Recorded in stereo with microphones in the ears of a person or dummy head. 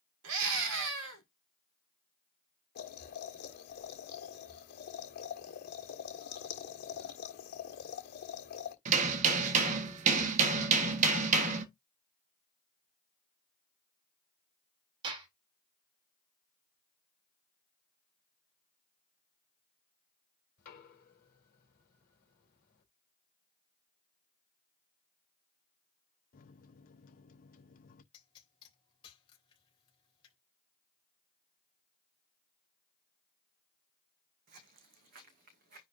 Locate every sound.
0.2 s a scream: 70° right (ahead or behind), 3 m
2.8 s boiling: 55° left (ahead or behind), 1.5 m
8.8 s hammering: 40° right (ahead or behind), 1.4 m
15.0 s a gunshot: 30° right (ahead or behind), 2 m
20.6 s knocking: 50° left (ahead or behind), 3.5 m
26.3 s a microwave: 45° left (ahead or behind), 0.7 m
28.1 s a pop: 30° left (ahead or behind), 3.5 m
34.5 s footsteps: 40° right (ahead or behind), 3 m; by 35.8 s 50° right (ahead or behind), 4.5 m